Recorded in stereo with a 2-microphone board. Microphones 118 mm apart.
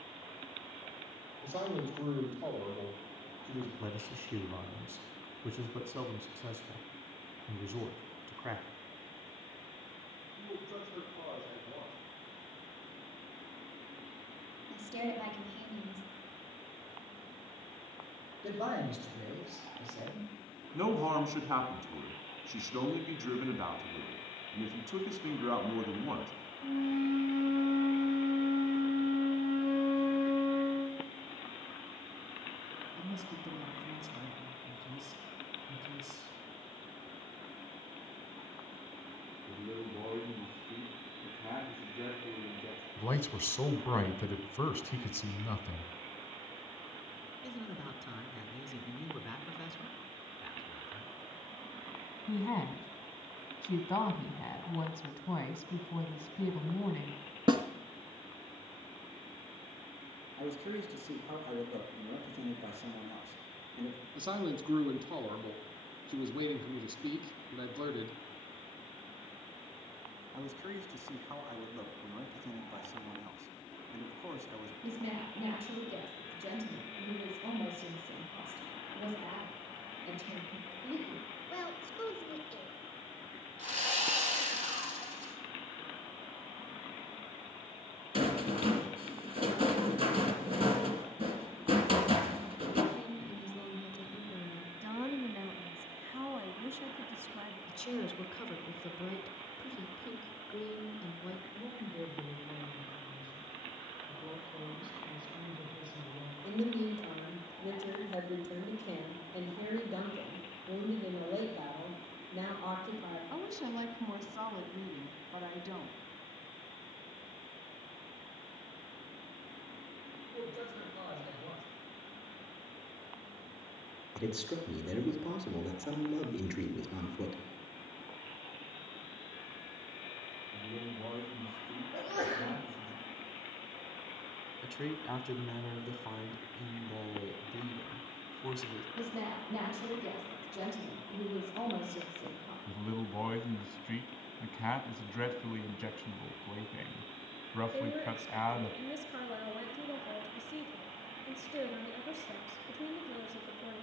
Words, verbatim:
Silence grew intolerable. She was Lettuce's shoe lines, which is but seldom successful, and resort to cracking. You will judge her cause at what? I stared at my companions. Goodbye, Mister Graves, I said. No harm should happen to her. She should only be driven about a little, and if you took his finger out more than once... I must keep them out of crossfire, Matthias. Matthias. The little boy in his feet, the cat is a dreadful injection. The lights were so bright that at first he could see nothing. Isn't it about time that lazy Mooney were back, Professor? asked Arthur. He had. She thought he had once or twice before this fatal morning. I was curious to see how I would look when represented by someone else. And if the silence grew intolerable. She was waiting for me to speak, and I blurted. I was curious to see how I would look when represented by someone else. And of course I was... Miss Mapp naturally guessed that the gentleman, who was almost in the same costume, was Adam, and turned completely... Well, supposing it is. I could describe it. The chairs were covered with the bright, pretty pink, green, and white. Morton gave the required information. The door closed, and the screens were facing away. In the meantime, Richard had returned to camp, and Harry Duncan, wounded in a late battle, now occupied... I wish I liked more solid reading, but I don't. You will judge her cause at what? It had struck me that it was possible that some love intrigue was on foot. The little boy in the street. A trait after the manner of the find in the bleeding forces it. Miss Mapp naturally guessed that the gentleman, who was almost of the same costume. With little boys in the street, a cat is a dreadfully objectionable plaything. Roughly cut out of... And Miss Carlyle went through the hall to the sea pit, and stood on the upper steps between the pillars of the portico.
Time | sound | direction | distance
1.4 | a man speaking | 20° right (ahead or behind) | 4 m
3.8 | a man speaking | 20° right (ahead or behind) | 1.1 m
10.4 | a man speaking | 70° right (ahead or behind) | 8 m
14.7 | a woman speaking | 30° right (ahead or behind) | 4.5 m
18.4 | a man speaking | 60° right (ahead or behind) | 7 m
20.7 | a man speaking | 30° right (ahead or behind) | 1.8 m
26.6 | a flute | 45° right (ahead or behind) | 3.5 m
33.0 | a woman speaking | 30° right (ahead or behind) | 1.5 m
39.5 | a man speaking | 20° right (ahead or behind) | 8 m
43.0 | a man speaking | 20° left (ahead or behind) | 1.1 m
47.4 | a man speaking | centre (ahead or behind) | 1.6 m
52.3 | a woman speaking | 20° left (ahead or behind) | 1.8 m
57.5 | a snare drum | 40° right (ahead or behind) | 1.0 m
60.4 | a man speaking | 60° right (ahead or behind) | 4 m
64.2 | a man speaking | 45° right (ahead or behind) | 1.5 m
70.3 | a man speaking | 25° right (ahead or behind) | 1.5 m
74.8 | a woman speaking | 60° right (ahead or behind) | 3.5 m
81.5 | a woman speaking | 10° left (ahead or behind) | 2 m
83.6 | sawing | 75° right (ahead or behind) | 4 m
88.1 | a rattle | 50° right (ahead or behind) | 2.5 m
92.9 | a woman speaking | 10° left (ahead or behind) | 2.5 m
94.8 | a woman speaking | 20° right (ahead or behind) | 1.1 m
97.7 | a woman speaking | 10° left (ahead or behind) | 1.7 m
101.5 | a woman speaking | 40° right (ahead or behind) | 6.5 m
106.4 | a woman speaking | 35° right (ahead or behind) | 5 m
113.3 | a woman speaking | 30° right (ahead or behind) | 1.8 m
120.3 | a man speaking | 75° right (ahead or behind) | 9 m
124.2 | a man speaking | 5° right (ahead or behind) | 3 m
130.5 | a man speaking | 60° right (ahead or behind) | 6.5 m
131.9 | a sneeze | 75° right (ahead or behind) | 9.5 m
134.6 | a man speaking | 5° left (ahead or behind) | 1.1 m
138.9 | a woman speaking | 60° right (ahead or behind) | 9.5 m
142.7 | a man speaking | 5° left (ahead or behind) | 1.1 m
147.7 | a woman speaking | 25° right (ahead or behind) | 3 m